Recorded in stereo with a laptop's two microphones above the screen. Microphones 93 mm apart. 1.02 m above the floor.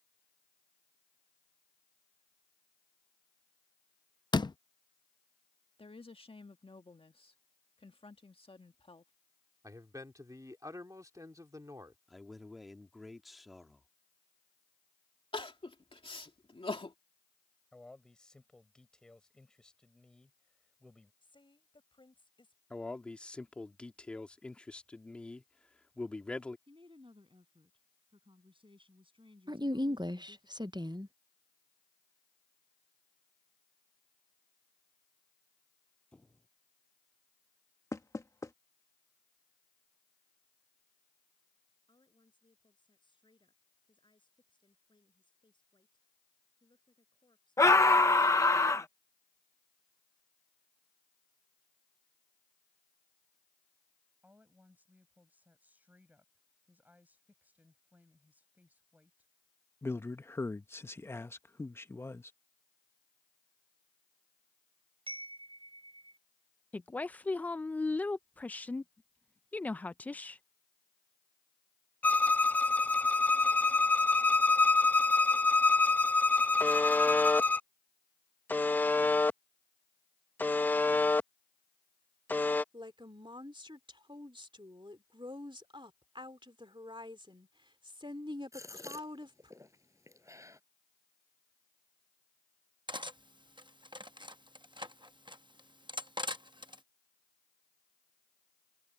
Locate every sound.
4.3 s a door slam: 50° left (ahead or behind)
5.8 s a woman speaking: 80° left
9.6 s a man speaking: 40° right (ahead or behind)
12.1 s a man speaking: centre (ahead or behind)
15.3 s crying: 75° left (ahead or behind)
17.7 s a man speaking: 10° left (ahead or behind)
21.2 s a woman speaking: 65° left (ahead or behind)
22.7 s a man speaking: 10° left (ahead or behind)
26.7 s a woman speaking: 70° right (ahead or behind)
29.5 s a woman speaking: 50° right (ahead or behind)
36.1 s a squeak: 10° left (ahead or behind)
37.9 s knocking: 35° left (ahead or behind)
41.9 s a woman speaking: 55° left (ahead or behind)
47.6 s a scream: 35° left (ahead or behind)
54.2 s a woman speaking: 20° right (ahead or behind)
59.8 s a man speaking: 25° left (ahead or behind)
65.1 s a chime: 70° right (ahead or behind)
66.7 s a woman speaking: 15° left (ahead or behind)
72.0 s a violin: 15° left (ahead or behind)
76.6 s a buzzer: 20° left (ahead or behind)
82.7 s a woman speaking: 65° right (ahead or behind)
88.5 s a gasp: 35° right (ahead or behind)
92.9 s cutlery clinking: 55° right (ahead or behind)